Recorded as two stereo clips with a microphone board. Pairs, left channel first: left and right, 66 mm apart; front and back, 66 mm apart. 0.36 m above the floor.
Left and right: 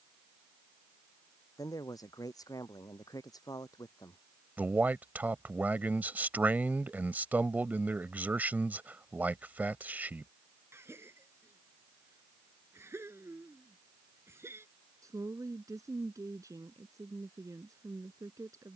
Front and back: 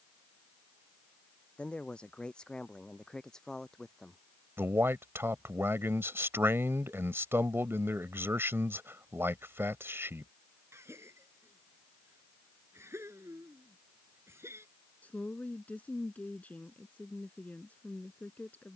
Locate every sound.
1.6 s a man speaking: 75° left; by 4.2 s 85° left
4.6 s a man speaking: 145° right
10.7 s a gasp: 135° right
15.0 s a woman speaking: 65° right